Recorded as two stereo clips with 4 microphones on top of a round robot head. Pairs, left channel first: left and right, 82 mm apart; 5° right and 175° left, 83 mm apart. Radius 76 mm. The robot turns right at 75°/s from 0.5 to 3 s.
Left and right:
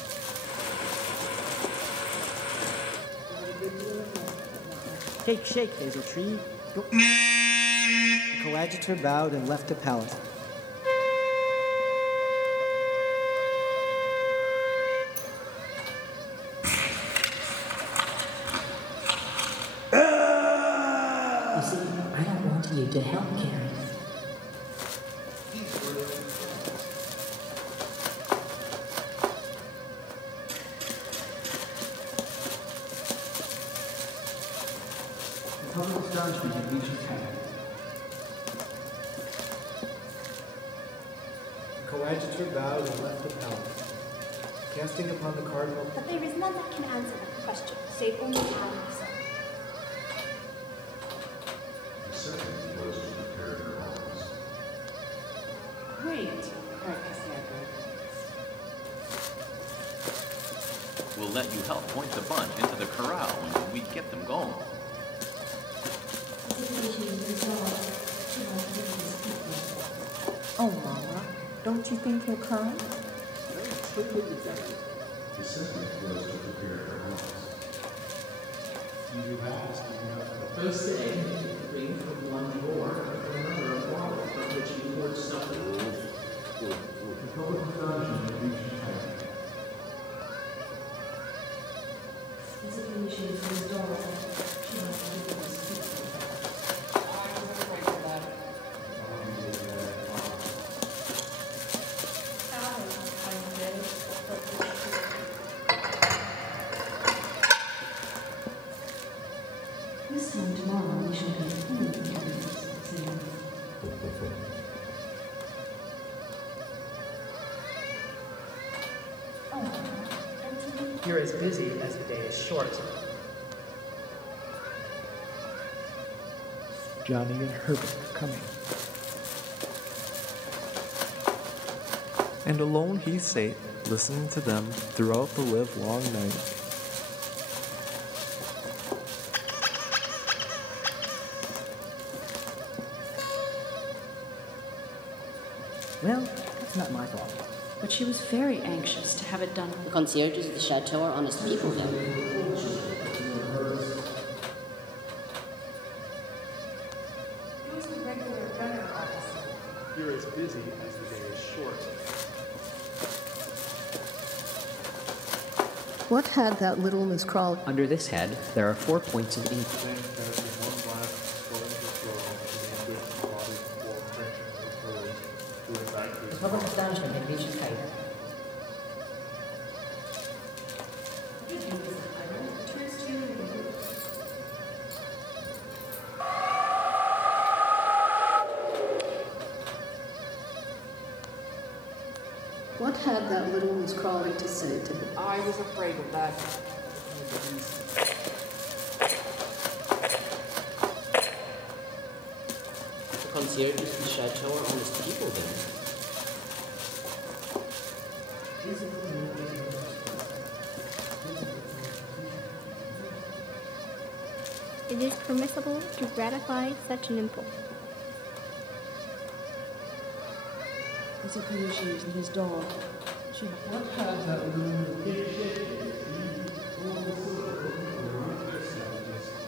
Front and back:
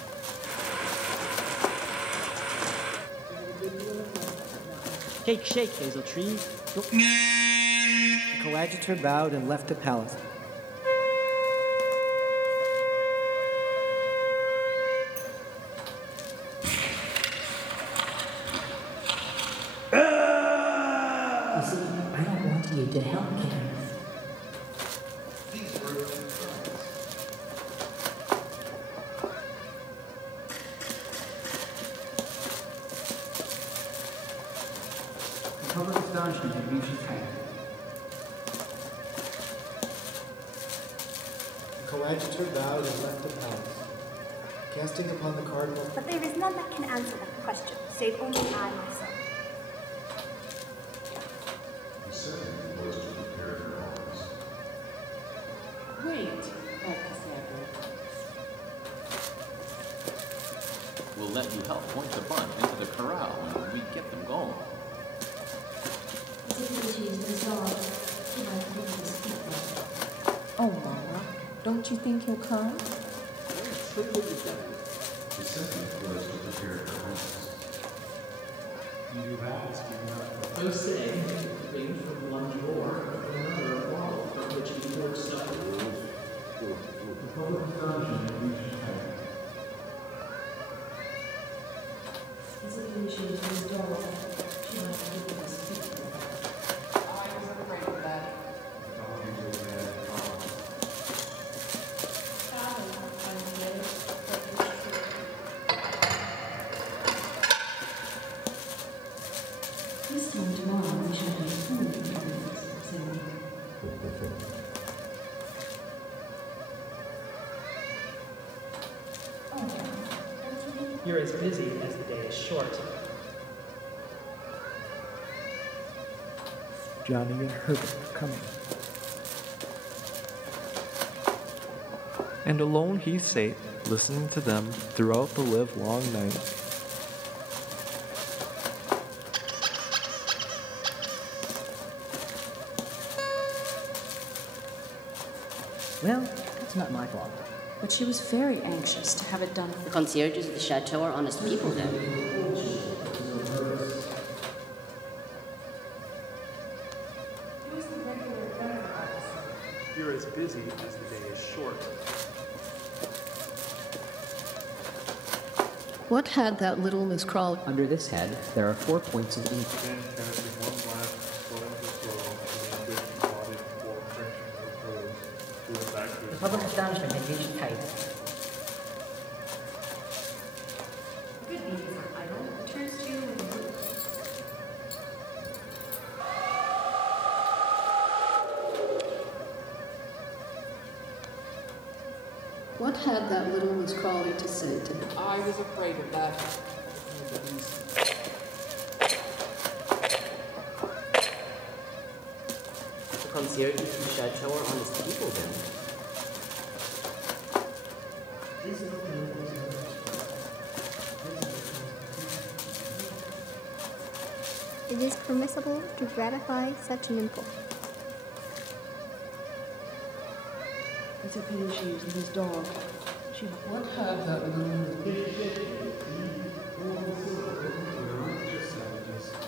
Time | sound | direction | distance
3.3 | a woman speaking | 125° right | 2.5 m
5.2 | a man speaking | 110° left | 0.7 m
6.9 | a car horn | 170° left | 4.5 m
8.3 | a man speaking | 120° left | 0.8 m
10.8 | a flute | straight ahead | 0.9 m
15.2 | a sliding door | 125° right | 3 m
16.6 | crumpling | 155° right | 4 m
19.9 | a shout | 120° right | 1.4 m
21.5 | a man speaking | 125° right | 2.5 m
25.5 | a man speaking | 95° left | 10 m
30.5 | a gunshot | 75° right | 3.5 m
35.6 | a man speaking | 110° left | 8.5 m
41.8 | a man speaking | 20° left | 2.5 m
46.0 | a woman speaking | 60° left | 1.9 m
48.3 | a gunshot | 45° right | 0.6 m
52.0 | a man speaking | 10° right | 9.5 m
56.0 | a woman speaking | 5° right | 2.5 m
61.2 | a man speaking | 170° left | 1.6 m
66.5 | a woman speaking | 50° left | 6 m
70.6 | a woman speaking | 30° right | 1.3 m
73.5 | a man speaking | 50° right | 1.6 m
75.3 | a man speaking | 105° left | 8.5 m
79.1 | a man speaking | 115° left | 7 m
80.6 | a woman speaking | 30° right | 8 m
85.5 | laughter | 175° left | 2.5 m
87.2 | a man speaking | 20° left | 6 m
92.6 | a woman speaking | 10° right | 9 m
97.1 | a woman speaking | 60° right | 4 m
98.9 | a man speaking | 75° left | 10 m
101.2 | chewing | 65° right | 2.5 m
102.5 | a woman speaking | 5° right | 4 m
104.6 | dishes clattering | 145° right | 1.8 m
110.1 | a woman speaking | 10° left | 6 m
113.8 | knocking | 155° left | 2.5 m
119.5 | a woman speaking | 165° right | 5 m
121.0 | a man speaking | 140° right | 3 m
127.0 | a man speaking | 35° right | 0.6 m
132.4 | a man speaking | 50° left | 0.5 m
139.3 | a squeak | 155° left | 1.3 m
143.2 | a guitar | 75° left | 2 m
146.0 | a man speaking | 60° left | 0.9 m
147.8 | a woman speaking | 25° left | 1.5 m
149.8 | a woman speaking | 100° right | 1.4 m
151.3 | a man speaking | straight ahead | 6 m
157.6 | a woman speaking | 150° left | 4.5 m
159.9 | a man speaking | 40° left | 2.0 m
166.1 | a woman speaking | 105° right | 0.6 m
167.7 | a man speaking | straight behind | 0.7 m
169.8 | a man speaking | 120° right | 1.8 m
176.3 | a man speaking | 100° left | 2.5 m
181.4 | a woman speaking | 65° left | 6 m
183.7 | cutlery clinking | straight ahead | 2 m
186.2 | a whoosh | 160° right | 0.7 m
192.8 | a woman speaking | 40° right | 2 m
195.2 | a woman speaking | 30° right | 2 m
198.0 | a rattle | 70° left | 1.2 m
203.2 | a woman speaking | 75° right | 1.9 m
208.6 | a man speaking | 70° left | 10 m
214.9 | a woman speaking | 30° right | 0.6 m
221.2 | a woman speaking | 80° right | 1.1 m
223.7 | a woman speaking | 35° left | 4 m
225.0 | a man speaking | 35° right | 7 m
228.0 | a man speaking | 35° left | 6 m